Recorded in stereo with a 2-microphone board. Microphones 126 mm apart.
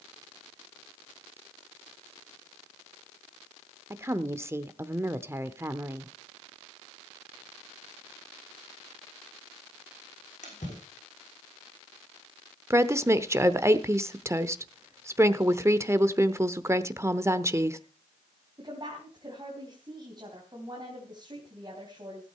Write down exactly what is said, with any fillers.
I come, you see, of a military family. Spread this mixture over eight pieces of toast. Sprinkle with three tablespoonfuls of grated Parmesan cheese. The combatants could hardly see each other from one end of the street to the other, short as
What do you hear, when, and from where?
3.9 s a woman speaking: 20° right (ahead or behind), 0.8 m
10.4 s a splash: 75° left (ahead or behind), 5.5 m
12.7 s a woman speaking: 20° right (ahead or behind), 0.8 m
18.6 s a woman speaking: 35° right (ahead or behind), 3.5 m